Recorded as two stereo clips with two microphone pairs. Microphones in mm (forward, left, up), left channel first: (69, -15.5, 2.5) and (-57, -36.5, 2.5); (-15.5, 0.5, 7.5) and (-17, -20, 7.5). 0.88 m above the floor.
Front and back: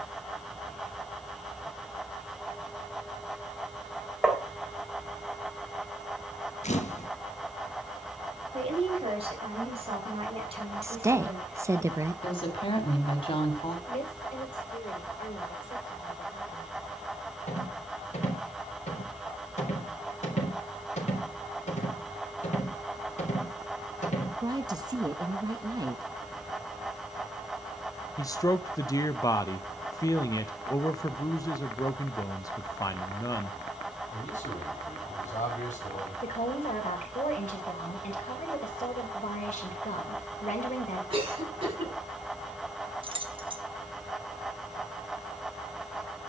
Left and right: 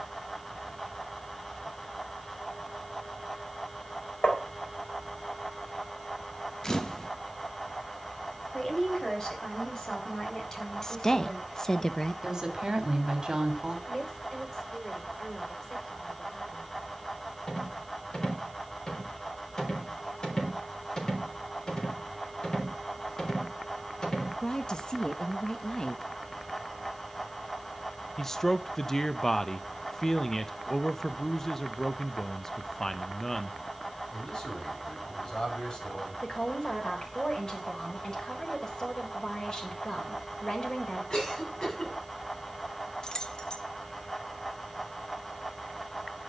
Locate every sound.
4.2 s tapping: 105° left, 2.5 m
6.6 s a camera shutter: 25° left, 1.0 m
8.5 s a woman speaking: 145° left, 4.5 m
10.8 s a woman speaking: 135° left, 0.7 m
12.2 s a woman speaking: 35° right, 3 m
13.9 s a woman speaking: 10° left, 4 m
17.5 s a rattle: 30° left, 4 m
24.4 s a woman speaking: 135° left, 1.0 m
28.2 s a man speaking: 40° left, 0.7 m
34.1 s a man speaking: 30° left, 5 m
36.2 s a woman speaking: 30° left, 4 m
41.1 s a cough: 145° left, 7 m
43.0 s keys jangling: 140° left, 0.9 m